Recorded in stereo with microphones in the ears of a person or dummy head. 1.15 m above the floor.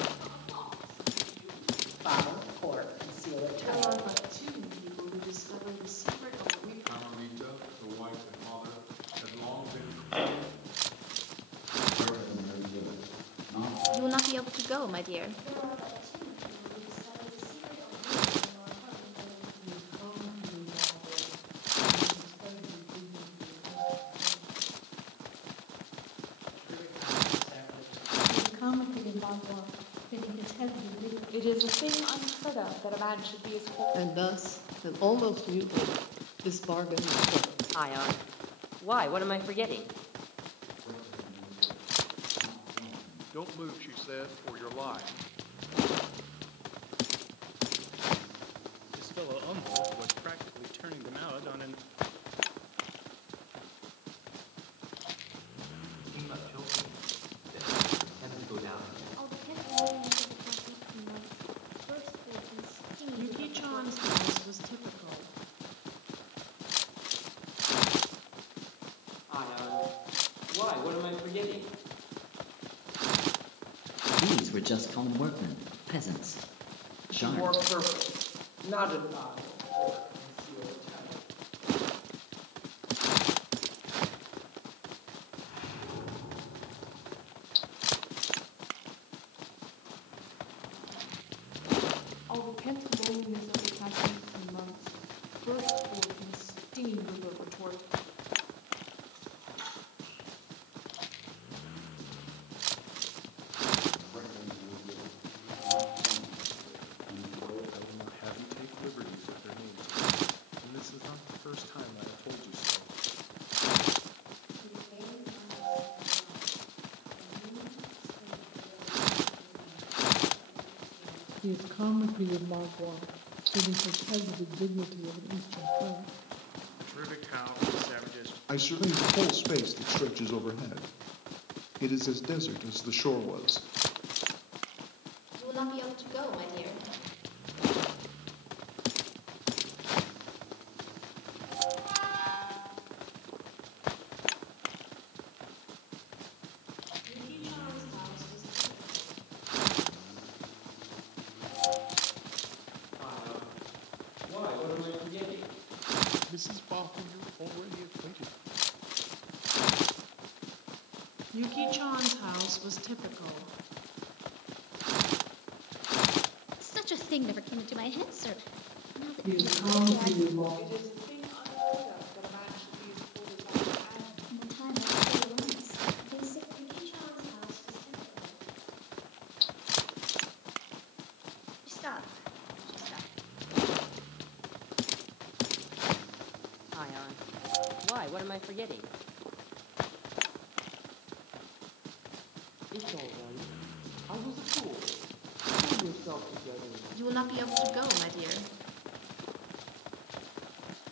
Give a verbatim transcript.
Bottle, cork, and seal it tight. There are but two people who discovered the secret of the week. Carmelita, the wife and mother, had long been You will not be able to go, my dear. There are but two people who discovered the secret of the week in our It is a thing unheard of that a man should be as whole. And thus, and almost mutely, this bargain is struck. Ion. Why? What am I forgetting? Don't move, she said, for your life. This fellow Umholtz was practically turning them out on an... Thinking about choking, then pretend to go down. I'll get along with it not be tonight. First we'll be steamed. Yuki-chan's house was typical. Ion. Why? What am I forgetting? These were just common workmen, peasants. She wore purple, not a bottle, or concealed tight. I'll repent the loneliness of the past weeks and months. Burst forth in stinging remote retort. Have you take liberties with her name tonight, and this is not the first time I have told you so. It is very unnecessary tonight. The moon strength related to the name, but we understand. He is comically of Magua, feeling contented with the dignity of an Eastern pearl. A terrific howl from the savages. I survey the whole space that stretches overhead. It is as desert as the shore was. You will not be able to go, my dear. Yuki-chan's house was typical. Ion. Why? What am I forgetting? Missus Bahu, you're already acquainted. Yuki-chan's house was typical. Such a thing never came into my head, sir. Now that you look at it, it is a thing unheard of that a man should be as old as Doctor Adam. In the time of Fray Elias, basic Yuki-chan's house was typical. She stopped. She stopped. Ion. Why? What am I forgetting? It's all right. I was a fool. Pull yourself together. You will not be able to go, my dear.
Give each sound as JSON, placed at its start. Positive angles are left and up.
{"t": 0.2, "sound": "a woman speaking", "side_deg": 65, "distance_m": 4.5}
{"t": 2.0, "sound": "a woman speaking", "side_deg": 45, "distance_m": 2.5}
{"t": 3.6, "sound": "a woman speaking", "side_deg": -75, "distance_m": 3.0}
{"t": 6.8, "sound": "a man speaking", "side_deg": -65, "distance_m": 3.5}
{"t": 10.1, "sound": "a pop", "side_deg": 0, "distance_m": 1.7}
{"t": 12.0, "sound": "a man speaking", "side_deg": 75, "distance_m": 5.0}
{"t": 13.9, "sound": "a woman speaking", "side_deg": 0, "distance_m": 0.5}
{"t": 15.4, "sound": "a woman speaking", "side_deg": -15, "distance_m": 8.0}
{"t": 19.6, "sound": "a woman speaking", "side_deg": -15, "distance_m": 5.0}
{"t": 26.5, "sound": "a man speaking", "side_deg": 20, "distance_m": 7.0}
{"t": 28.3, "sound": "a woman speaking", "side_deg": 50, "distance_m": 2.5}
{"t": 31.3, "sound": "a woman speaking", "side_deg": 25, "distance_m": 1.7}
{"t": 34.0, "sound": "a woman speaking", "side_deg": 35, "distance_m": 0.9}
{"t": 37.7, "sound": "a man speaking", "side_deg": 5, "distance_m": 1.0}
{"t": 40.8, "sound": "a man speaking", "side_deg": 70, "distance_m": 4.0}
{"t": 43.3, "sound": "a man speaking", "side_deg": 5, "distance_m": 0.9}
{"t": 49.0, "sound": "a man speaking", "side_deg": -45, "distance_m": 0.5}
{"t": 56.0, "sound": "a man speaking", "side_deg": -25, "distance_m": 3.0}
{"t": 59.2, "sound": "a woman speaking", "side_deg": -55, "distance_m": 1.2}
{"t": 63.1, "sound": "a woman speaking", "side_deg": -60, "distance_m": 1.1}
{"t": 69.3, "sound": "a man speaking", "side_deg": 35, "distance_m": 3.0}
{"t": 74.2, "sound": "a man speaking", "side_deg": 55, "distance_m": 1.1}
{"t": 77.1, "sound": "a woman speaking", "side_deg": 15, "distance_m": 2.5}
{"t": 79.1, "sound": "a woman speaking", "side_deg": 20, "distance_m": 9.0}
{"t": 85.5, "sound": "a whoosh", "side_deg": 80, "distance_m": 5.0}
{"t": 92.3, "sound": "a woman speaking", "side_deg": 50, "distance_m": 1.4}
{"t": 99.1, "sound": "a dropped coin", "side_deg": -25, "distance_m": 3.0}
{"t": 104.1, "sound": "a man speaking", "side_deg": 5, "distance_m": 3.0}
{"t": 107.7, "sound": "a man speaking", "side_deg": 75, "distance_m": 1.2}
{"t": 114.6, "sound": "a woman speaking", "side_deg": 15, "distance_m": 8.5}
{"t": 121.4, "sound": "a woman speaking", "side_deg": -35, "distance_m": 0.6}
{"t": 126.8, "sound": "a man speaking", "side_deg": -55, "distance_m": 0.9}
{"t": 128.5, "sound": "a man speaking", "side_deg": 20, "distance_m": 0.8}
{"t": 135.4, "sound": "a woman speaking", "side_deg": 30, "distance_m": 3.5}
{"t": 141.7, "sound": "a squeak", "side_deg": -45, "distance_m": 1.0}
{"t": 147.1, "sound": "a woman speaking", "side_deg": 45, "distance_m": 3.5}
{"t": 153.0, "sound": "a man speaking", "side_deg": 30, "distance_m": 5.0}
{"t": 156.3, "sound": "a man speaking", "side_deg": -35, "distance_m": 0.6}
{"t": 161.3, "sound": "a woman speaking", "side_deg": -70, "distance_m": 1.2}
{"t": 166.6, "sound": "a woman speaking", "side_deg": 60, "distance_m": 0.8}
{"t": 169.2, "sound": "a woman speaking", "side_deg": -5, "distance_m": 8.0}
{"t": 170.6, "sound": "a woman speaking", "side_deg": 30, "distance_m": 3.0}
{"t": 174.3, "sound": "a woman speaking", "side_deg": 50, "distance_m": 2.0}
{"t": 176.5, "sound": "a woman speaking", "side_deg": 40, "distance_m": 8.5}
{"t": 181.7, "sound": "a woman speaking", "side_deg": 5, "distance_m": 1.9}
{"t": 186.7, "sound": "a man speaking", "side_deg": -10, "distance_m": 0.5}
{"t": 192.7, "sound": "a woman speaking", "side_deg": -20, "distance_m": 1.0}
{"t": 196.9, "sound": "a woman speaking", "side_deg": -55, "distance_m": 0.9}